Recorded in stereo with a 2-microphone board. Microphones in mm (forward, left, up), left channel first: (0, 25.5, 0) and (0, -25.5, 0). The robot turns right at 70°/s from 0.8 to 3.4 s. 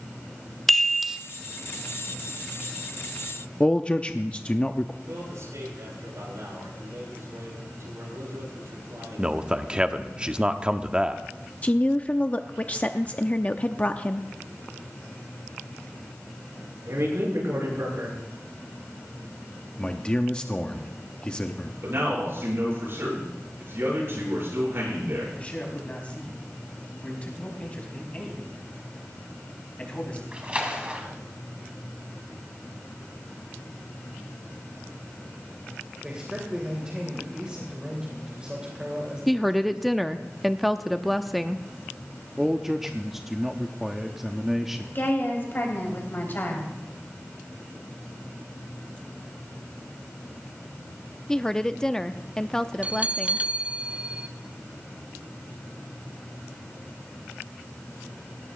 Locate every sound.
0.7 s a chime: 5° left (ahead or behind), 0.8 m; by 1.2 s 15° right (ahead or behind), 0.8 m
3.6 s a man speaking: 25° left (ahead or behind), 0.6 m
5.1 s a man speaking: 80° right, 9.5 m
9.2 s a man speaking: 20° right (ahead or behind), 0.9 m
11.6 s a woman speaking: 30° left (ahead or behind), 0.6 m
16.8 s a man speaking: 65° right (ahead or behind), 8.5 m
19.8 s a man speaking: 20° left (ahead or behind), 1.1 m
21.8 s a man speaking: 50° right (ahead or behind), 9 m
25.4 s a man speaking: 25° left (ahead or behind), 4 m
30.3 s a splash: 25° right (ahead or behind), 2.5 m
36.0 s a man speaking: 20° right (ahead or behind), 3 m
39.3 s a woman speaking: centre (ahead or behind), 0.6 m
42.4 s a man speaking: 10° right (ahead or behind), 0.9 m
45.0 s a woman speaking: 45° left (ahead or behind), 3.5 m
51.3 s a woman speaking: 10° left (ahead or behind), 0.5 m
52.8 s a bell: 30° right (ahead or behind), 0.7 m